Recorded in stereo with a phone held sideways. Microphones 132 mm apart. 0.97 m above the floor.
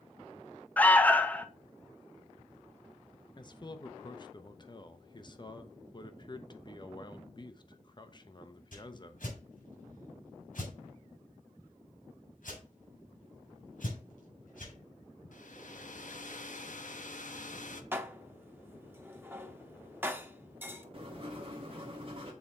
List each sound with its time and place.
0.8 s an alarm: 10° left (ahead or behind), 0.6 m
3.4 s a man speaking: 35° left (ahead or behind), 0.8 m
8.7 s a whoosh: 80° left, 4.5 m
15.3 s a hair dryer: 70° left (ahead or behind), 0.9 m
17.9 s dishes clattering: 15° right (ahead or behind), 0.9 m
20.9 s writing: 40° right (ahead or behind), 1.7 m